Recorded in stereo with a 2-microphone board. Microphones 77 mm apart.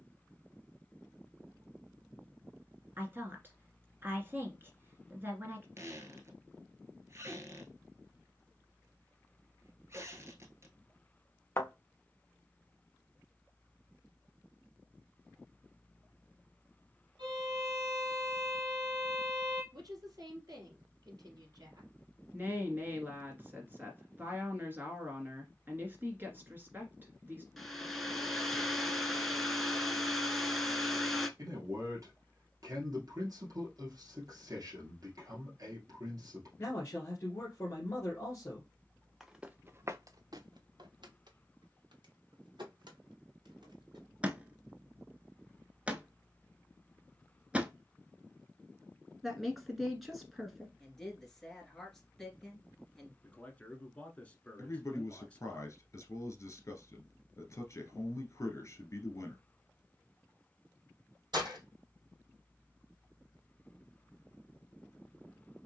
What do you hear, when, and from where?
3.0 s a woman speaking: 30° right (ahead or behind), 1.5 m
5.8 s a squeak: 40° right (ahead or behind), 1.0 m
11.6 s a thud: 30° left (ahead or behind), 1.5 m
17.2 s a violin: 65° right (ahead or behind), 3 m
19.7 s a woman speaking: 55° right (ahead or behind), 3 m
22.3 s a woman speaking: 30° right (ahead or behind), 1.9 m
27.6 s a hair dryer: centre (ahead or behind), 0.8 m
31.4 s a man speaking: 50° right (ahead or behind), 1.9 m
36.6 s a man speaking: 30° left (ahead or behind), 2 m
39.2 s footsteps: 5° right (ahead or behind), 0.7 m; by 44.0 s 80° right, 3 m
44.2 s a thud: 15° right (ahead or behind), 0.7 m
49.2 s a woman speaking: centre (ahead or behind), 1.1 m
50.8 s a man speaking: 5° left (ahead or behind), 1.9 m
53.2 s a man speaking: 15° left (ahead or behind), 1.2 m
54.6 s a man speaking: 40° left (ahead or behind), 1.4 m
61.3 s breaking glass: 70° right (ahead or behind), 3 m